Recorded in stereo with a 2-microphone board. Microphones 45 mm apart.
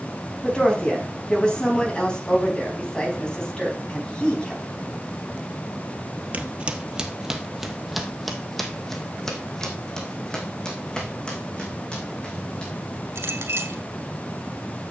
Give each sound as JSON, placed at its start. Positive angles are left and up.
{"t": 0.4, "sound": "a woman speaking", "side_deg": 20, "distance_m": 4.0}
{"t": 6.3, "sound": "footsteps", "side_deg": -35, "distance_m": 1.0}
{"t": 13.2, "sound": "a clink", "side_deg": -70, "distance_m": 1.6}